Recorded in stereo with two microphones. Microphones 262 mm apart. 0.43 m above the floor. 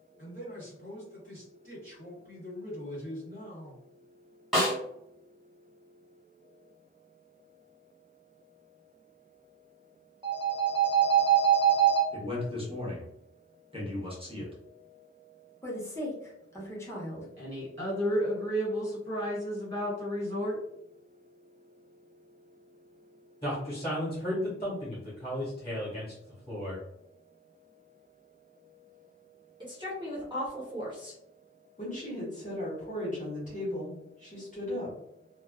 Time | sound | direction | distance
0.2 | a man speaking | 40° left (ahead or behind) | 1.8 m
4.5 | a snare drum | centre (ahead or behind) | 1.2 m
10.2 | a phone ringing | 20° right (ahead or behind) | 0.7 m
12.1 | a man speaking | 20° right (ahead or behind) | 0.9 m
15.6 | a woman speaking | 10° left (ahead or behind) | 0.9 m
17.4 | a woman speaking | 45° right (ahead or behind) | 1.7 m
23.4 | a man speaking | 20° left (ahead or behind) | 1.1 m
29.6 | a woman speaking | 15° right (ahead or behind) | 1.1 m
31.8 | a woman speaking | 30° left (ahead or behind) | 1.3 m